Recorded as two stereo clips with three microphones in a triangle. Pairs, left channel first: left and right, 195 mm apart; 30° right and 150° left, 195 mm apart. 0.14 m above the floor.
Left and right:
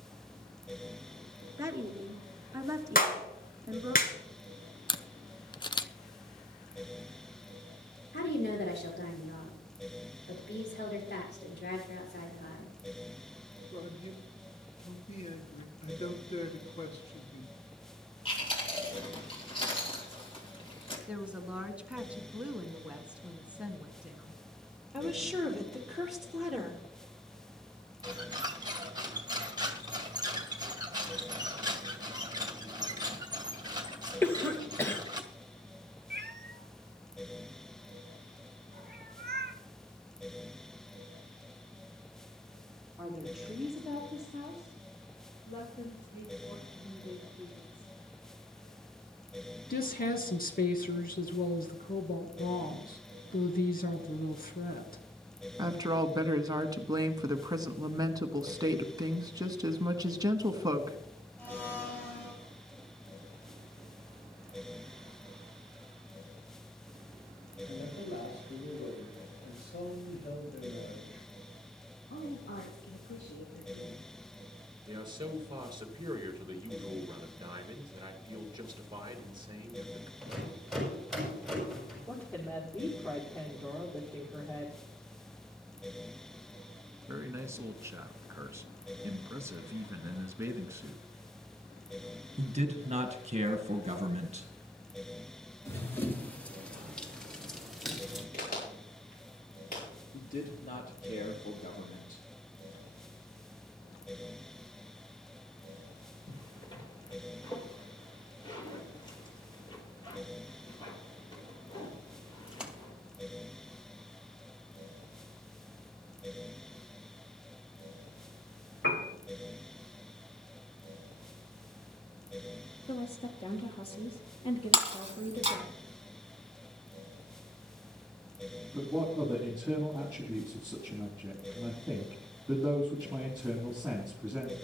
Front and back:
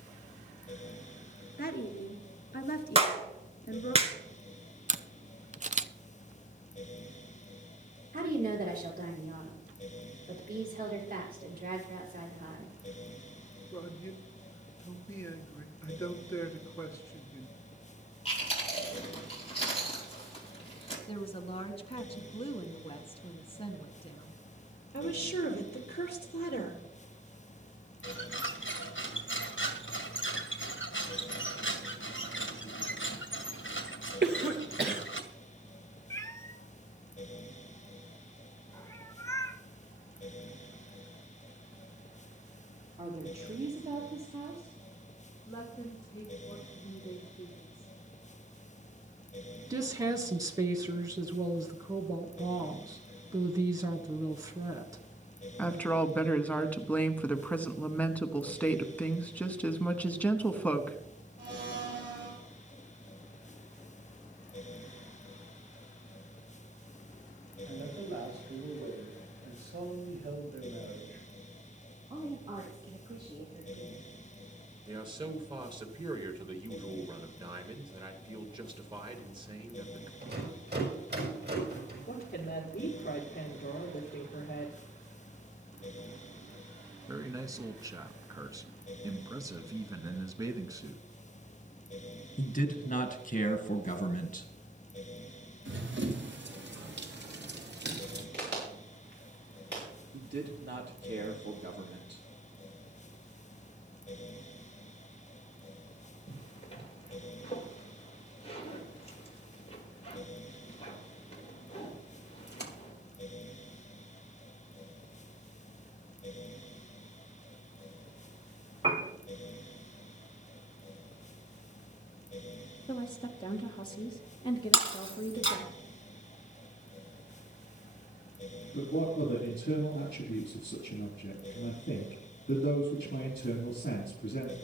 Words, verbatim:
That evening, I left Eden and Brooke. How do you know that I shall dine with God? But the bees held her fast and dragged her outside the hive. Well, you don't be angry. I don't dare to question you. There was a large patch of blue in the west when the sun went down. I was sure of it, the cursed letter. Are there trees about this house? Less than three fourteen trees. This has some spacers as well as the cobalt walls, though these aren't the real threat. After all, betters are to blame for the present lamentable state of things just as much as gentlefolk. And at the last we were waiting, and solemnly held their marriage. Only artists can appreciate their dreams. They are so far superior to the usual run of diamonds that I feel justified in saying that the... What can that be? Cried Pandora, lifting her head. Very nice old chap, Carson. Impressive even in his bathing suit. He did not care for government. He did not care for government. So I stepped down to Hussey's and give Belfry to bed. But what other internal attributes of such an object can I think than those which my internal sense presents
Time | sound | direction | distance
1.6 | a woman speaking | 20° right | 1.7 m
3.0 | a clap | 105° left | 1.9 m
4.9 | a camera shutter | 140° left | 0.6 m
8.1 | a woman speaking | 110° left | 5.5 m
13.7 | a man speaking | 40° left | 2.5 m
18.2 | chewing | 30° left | 4 m
21.1 | a woman speaking | 10° right | 1.5 m
24.9 | a woman speaking | straight ahead | 3.5 m
28.0 | a squeak | 20° right | 2 m
34.2 | a cough | 165° left | 2.5 m
36.1 | a cat meowing | 105° right | 1.0 m
43.0 | a woman speaking | 175° right | 3.5 m
45.5 | a woman speaking | 35° left | 3 m
49.7 | a woman speaking | 85° left | 1.9 m
55.6 | a woman speaking | 95° right | 1.1 m
61.4 | a blender | 170° left | 8 m
67.7 | a man speaking | 120° left | 9.5 m
72.1 | a woman speaking | 90° left | 4 m
74.9 | a man speaking | 150° right | 2 m
80.2 | a rattle | straight behind | 6.5 m
82.1 | a woman speaking | 10° left | 6 m
87.1 | a man speaking | 155° right | 1.2 m
92.4 | a man speaking | 50° right | 1.8 m
95.7 | running footsteps | 165° left | 3 m
98.3 | a crack | 130° left | 8.5 m
100.1 | a man speaking | 130° left | 4.5 m
106.3 | a zipper | 25° left | 4.5 m
112.5 | a splash | 5° right | 2 m
118.8 | a piano | 90° left | 3 m
122.9 | a woman speaking | 35° left | 3 m
124.7 | breaking glass | 30° right | 2 m
128.7 | a man speaking | 10° right | 4 m